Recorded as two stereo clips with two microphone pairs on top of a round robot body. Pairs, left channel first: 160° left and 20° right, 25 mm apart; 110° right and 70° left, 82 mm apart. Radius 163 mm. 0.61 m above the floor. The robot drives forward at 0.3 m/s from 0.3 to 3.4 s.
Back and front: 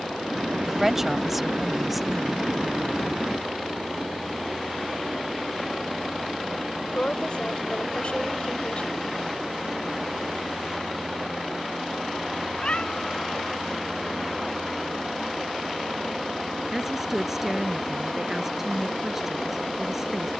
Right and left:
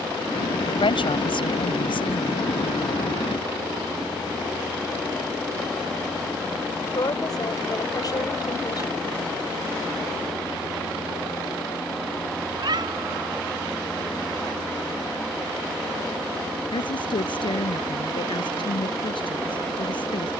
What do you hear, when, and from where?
0.7 s a woman speaking: 95° right; by 2.4 s 105° right
7.0 s a woman speaking: 150° right
12.5 s a cat meowing: 105° left
16.7 s a woman speaking: 95° right